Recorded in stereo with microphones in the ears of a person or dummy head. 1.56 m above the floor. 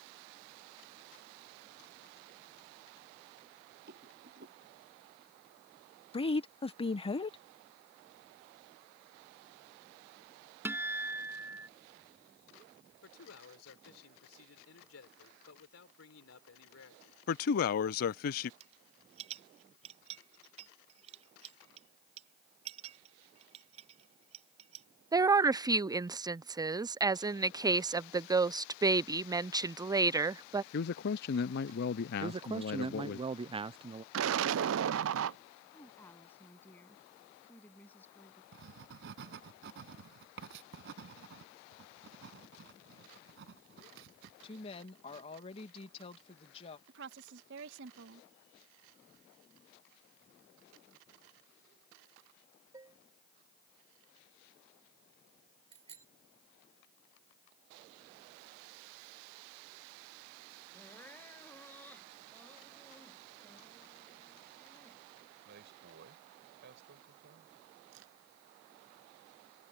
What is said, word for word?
Afraid of being hurt? For two hours, our fishing proceeded energetically, but without bringing up any rations. For two hours, our fishing... There are a few instances, as in the case of the ghost baby mentioned later, but... There was a question that might well be asked. There was a question that might well be asked in the... Two men are already detailed for the job. The process is very simple.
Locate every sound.
3.9 s a rattle: 55° right (ahead or behind)
6.1 s a woman speaking: 30° left (ahead or behind)
10.7 s a guitar: 10° right (ahead or behind)
13.0 s a man speaking: 90° left
17.3 s a man speaking: 55° left (ahead or behind)
18.6 s a rattle: 35° right (ahead or behind)
25.1 s a woman speaking: 20° right (ahead or behind)
30.7 s a man speaking: 55° left (ahead or behind)
32.2 s a man speaking: 25° right (ahead or behind)
34.1 s an explosion: 75° right (ahead or behind)
35.7 s a woman speaking: 10° left (ahead or behind)
38.5 s writing: 60° right (ahead or behind)
44.4 s a woman speaking: 35° left (ahead or behind)
46.9 s a woman speaking: 70° right (ahead or behind)
52.7 s dishes clattering: 20° right (ahead or behind)
55.7 s a bicycle bell: 30° right (ahead or behind)
60.7 s crying: 15° left (ahead or behind)
65.5 s a man speaking: 60° right (ahead or behind)
67.9 s a crack: 85° right